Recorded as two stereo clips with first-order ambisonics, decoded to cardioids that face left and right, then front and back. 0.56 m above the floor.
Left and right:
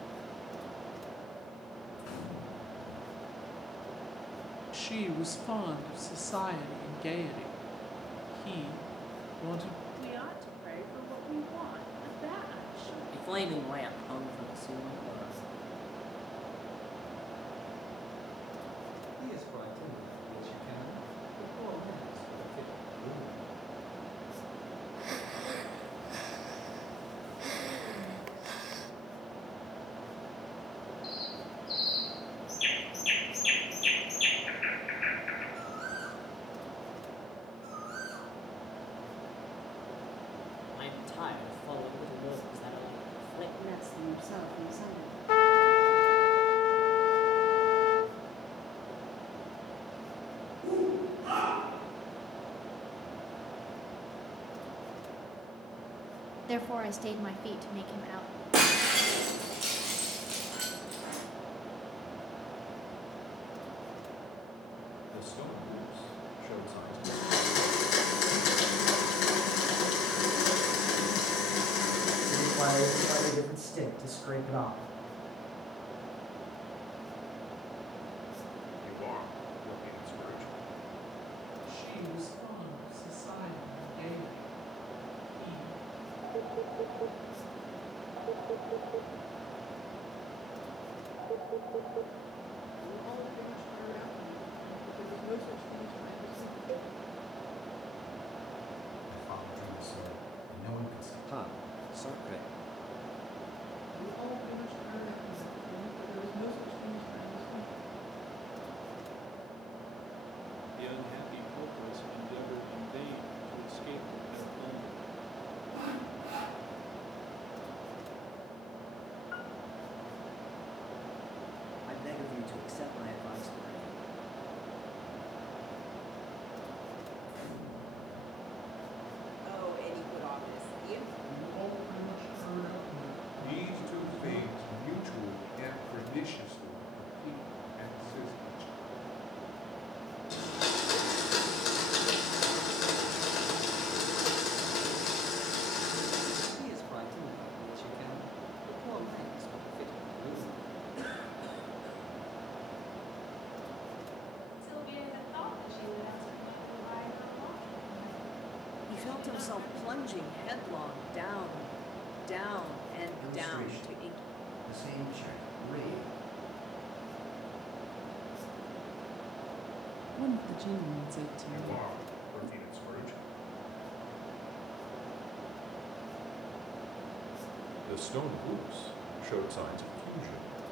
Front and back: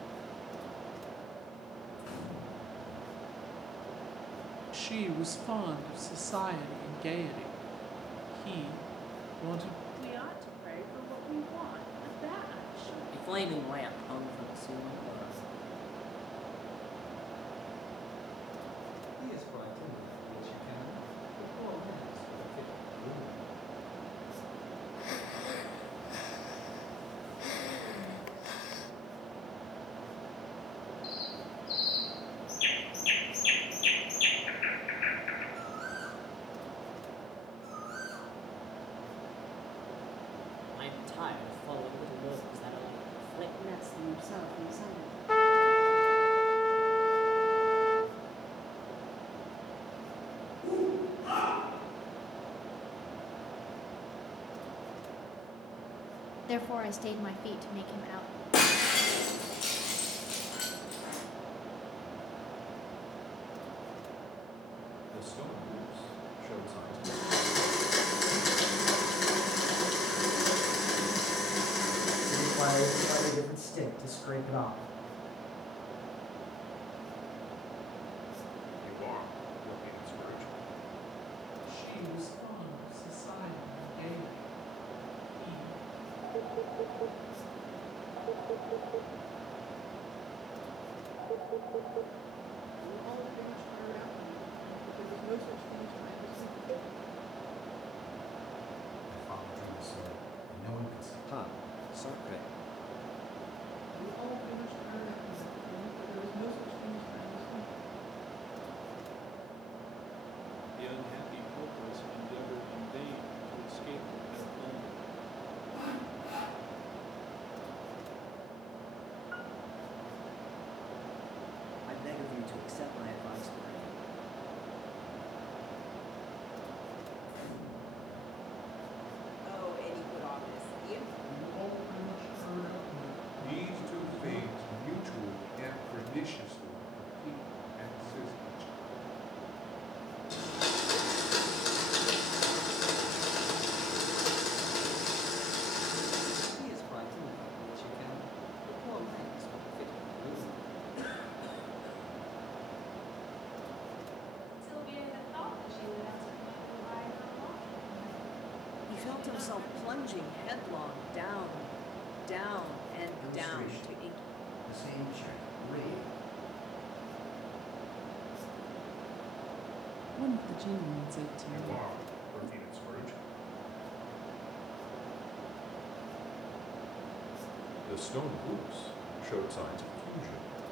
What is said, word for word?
She was fond of society and gaiety. He wanted... We ought to pray for what we want, but that I should. A flaming lamp hung from the ceiling above. He is bright and which you can. The poor man is for the fifth room. Tired of following little looks that are like flick nesting himself in the sun. Therefore I stayed my feet to make him out. The stone roofs showed signs of requires a different stick to scrape it off. You are looking spiritual. She was fond of society and gaiety. We all pretty much tired out because there's no such thing as my business. My father told us so, and no one can say. Huh. Sacre. We all pretty much tired out because there was no such thing as my business. The unhappy hopeless endeavored in vain to escape their home. I beg of you to accept my advice, Marie. Oh, Eddie put on this. You all pretty much tired out. These two things mutually and perniciously compete and assist each other. He is frightened about which you can. The poor man is not fit for the room. Sylvia had thought that she would have to ride her walk. He felt himself plunging headlong down, down, and down to ink. The same check. Read. One of the gentlemen said to me, "You are working at Scrooge." The stone roofs showed signs of fusion.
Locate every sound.
1.9 s a gunshot: 50° left, 1.6 m
4.7 s a woman speaking: 150° left, 0.8 m
10.0 s a woman speaking: 140° right, 0.9 m
13.1 s a man speaking: 15° left, 1.2 m
19.2 s a man speaking: 35° right, 2.5 m
25.0 s breathing: 30° right, 0.6 m
31.0 s a bird: 20° left, 3 m
35.5 s a bird: 110° right, 3 m
40.7 s a man speaking: 135° left, 1.4 m
43.6 s a woman speaking: 125° right, 1.1 m
45.3 s a trumpet: 80° left, 0.6 m
50.6 s a shout: 50° right, 6.5 m
56.5 s a woman speaking: 15° right, 0.8 m
58.5 s breaking glass: 30° right, 4 m
65.1 s a man speaking: 90° left, 2.5 m
67.0 s a blender: 60° left, 3.5 m
72.3 s a man speaking: 20° right, 4 m
78.8 s a man speaking: 35° left, 2.0 m
81.7 s a woman speaking: 35° right, 7 m
86.2 s a phone ringing: 140° right, 1.4 m
92.8 s a man speaking: 145° left, 1.2 m
96.7 s a cowbell: 125° right, 0.7 m
99.1 s a man speaking: 70° left, 5 m
101.3 s a man speaking: 10° right, 0.7 m
103.9 s a man speaking: 20° right, 7 m
110.8 s a man speaking: 115° right, 1.3 m
115.7 s sawing: 65° right, 4 m
119.3 s a piano: 95° left, 0.9 m
121.9 s a man speaking: straight behind, 1.3 m
127.2 s a gunshot: straight ahead, 3.5 m
129.4 s a woman speaking: 60° right, 1.6 m
131.3 s a man speaking: 55° right, 3 m
133.4 s a man speaking: 80° left, 1.7 m
140.3 s a blender: 40° left, 2.5 m
146.6 s a man speaking: 50° right, 1.4 m
150.9 s a cough: 15° right, 6 m
154.6 s a woman speaking: 80° left, 4 m
158.9 s a woman speaking: 35° left, 0.9 m
163.2 s a man speaking: 50° right, 6 m
170.2 s a woman speaking: 135° right, 0.7 m
171.5 s a man speaking: 100° left, 2.5 m
177.9 s a man speaking: 70° right, 1.5 m